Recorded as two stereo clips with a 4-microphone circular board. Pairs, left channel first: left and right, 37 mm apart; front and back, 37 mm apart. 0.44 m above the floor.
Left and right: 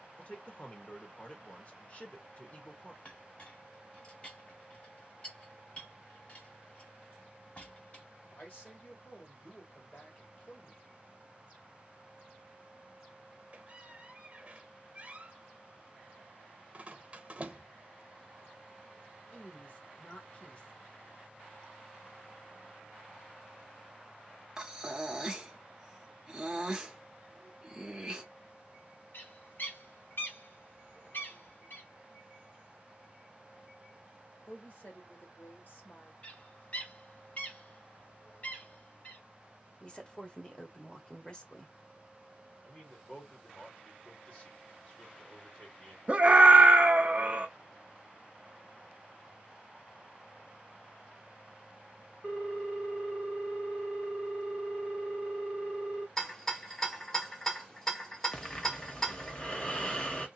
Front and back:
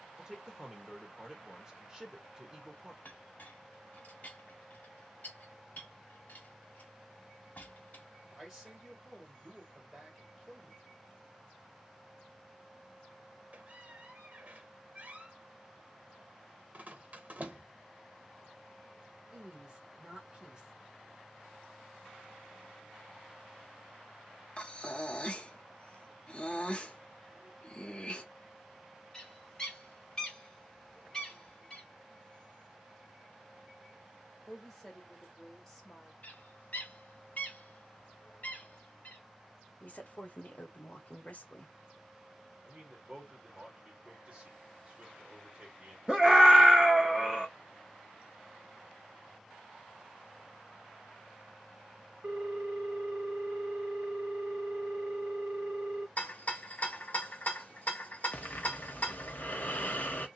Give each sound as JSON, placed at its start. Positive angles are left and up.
{"t": 0.2, "sound": "a man speaking", "azimuth_deg": 115, "distance_m": 1.3}
{"t": 3.0, "sound": "a clink", "azimuth_deg": 40, "distance_m": 1.6}
{"t": 8.3, "sound": "a man speaking", "azimuth_deg": 95, "distance_m": 2.0}
{"t": 13.5, "sound": "a squeak", "azimuth_deg": -140, "distance_m": 0.8}
{"t": 19.3, "sound": "a woman speaking", "azimuth_deg": 125, "distance_m": 1.1}
{"t": 24.6, "sound": "breathing", "azimuth_deg": -25, "distance_m": 0.8}
{"t": 29.1, "sound": "a bird", "azimuth_deg": 75, "distance_m": 1.3}
{"t": 34.5, "sound": "a woman speaking", "azimuth_deg": 85, "distance_m": 2.0}
{"t": 36.2, "sound": "a bird", "azimuth_deg": 45, "distance_m": 1.2}
{"t": 39.8, "sound": "a woman speaking", "azimuth_deg": 35, "distance_m": 1.2}
{"t": 42.6, "sound": "a man speaking", "azimuth_deg": 130, "distance_m": 1.9}
{"t": 46.1, "sound": "a scream", "azimuth_deg": -115, "distance_m": 0.8}
{"t": 52.2, "sound": "a ringtone", "azimuth_deg": 165, "distance_m": 1.2}
{"t": 56.2, "sound": "a rattle", "azimuth_deg": 20, "distance_m": 1.3}
{"t": 58.3, "sound": "breathing", "azimuth_deg": 35, "distance_m": 1.0}